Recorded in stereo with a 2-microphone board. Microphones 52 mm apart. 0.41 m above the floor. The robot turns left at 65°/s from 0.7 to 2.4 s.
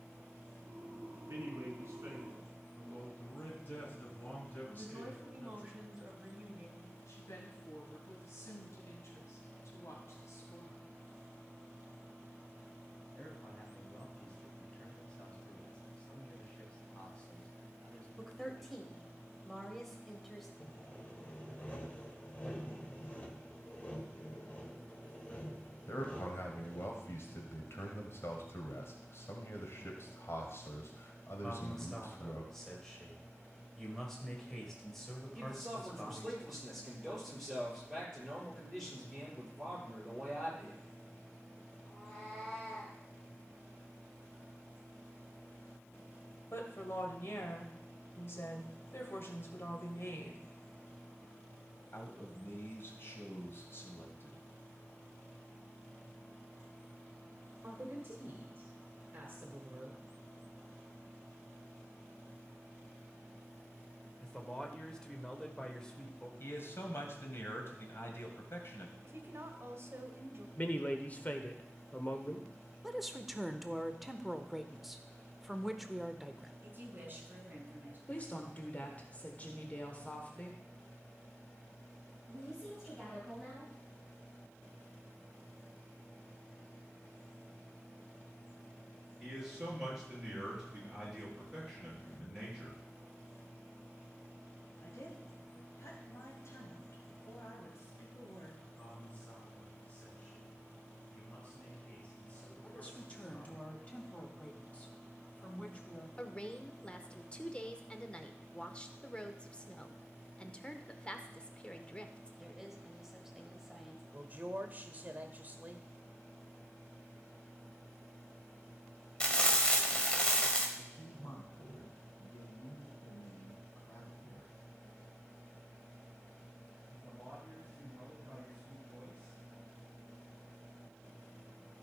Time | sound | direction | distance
1.3 | a man speaking | 80° right | 4.5 m
3.2 | a man speaking | 35° left (ahead or behind) | 4 m
4.7 | a woman speaking | 15° right (ahead or behind) | 3 m
7.1 | a woman speaking | 70° left (ahead or behind) | 2.5 m
13.1 | a man speaking | 20° left (ahead or behind) | 3.5 m
18.2 | a woman speaking | centre (ahead or behind) | 1.7 m
20.6 | sawing | 30° left (ahead or behind) | 1.9 m
25.9 | a man speaking | 60° left (ahead or behind) | 2.0 m
31.4 | a man speaking | 5° left (ahead or behind) | 2 m
35.4 | a man speaking | centre (ahead or behind) | 7 m
41.9 | a cat meowing | 5° right (ahead or behind) | 5 m
46.5 | a woman speaking | 55° left (ahead or behind) | 2 m
51.9 | a man speaking | 55° left (ahead or behind) | 2.5 m
57.6 | a woman speaking | 45° right (ahead or behind) | 1.6 m
64.2 | a man speaking | 15° left (ahead or behind) | 1.6 m
66.4 | a man speaking | 55° left (ahead or behind) | 2 m
69.0 | a woman speaking | 55° right (ahead or behind) | 1.4 m
70.6 | a man speaking | 35° left (ahead or behind) | 0.9 m
72.8 | a woman speaking | centre (ahead or behind) | 0.8 m
76.6 | a woman speaking | 35° right (ahead or behind) | 5.5 m
78.1 | a woman speaking | 30° left (ahead or behind) | 1.4 m
82.3 | a woman speaking | 10° right (ahead or behind) | 3 m
89.2 | a man speaking | 10° right (ahead or behind) | 6.5 m
94.7 | a woman speaking | 65° left (ahead or behind) | 2.5 m
98.8 | a man speaking | 30° left (ahead or behind) | 4.5 m
102.6 | a woman speaking | 30° left (ahead or behind) | 2 m
106.2 | a woman speaking | 20° left (ahead or behind) | 0.9 m
112.4 | a woman speaking | 10° right (ahead or behind) | 2.0 m
114.1 | a man speaking | 35° right (ahead or behind) | 1.2 m
119.2 | frying | 20° left (ahead or behind) | 1.8 m
120.8 | a man speaking | 50° left (ahead or behind) | 3 m
126.9 | a man speaking | 35° right (ahead or behind) | 6 m